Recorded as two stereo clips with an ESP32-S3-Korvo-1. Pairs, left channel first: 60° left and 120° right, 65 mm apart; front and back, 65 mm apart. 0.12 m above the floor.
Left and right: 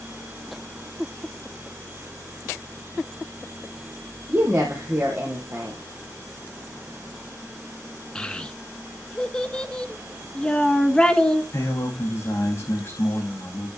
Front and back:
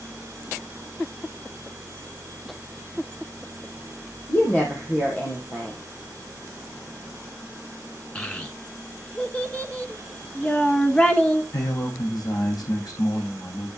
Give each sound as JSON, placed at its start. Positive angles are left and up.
{"t": 4.3, "sound": "a woman speaking", "azimuth_deg": -65, "distance_m": 4.0}
{"t": 8.2, "sound": "a child speaking", "azimuth_deg": 0, "distance_m": 1.1}
{"t": 11.5, "sound": "a man speaking", "azimuth_deg": 10, "distance_m": 9.0}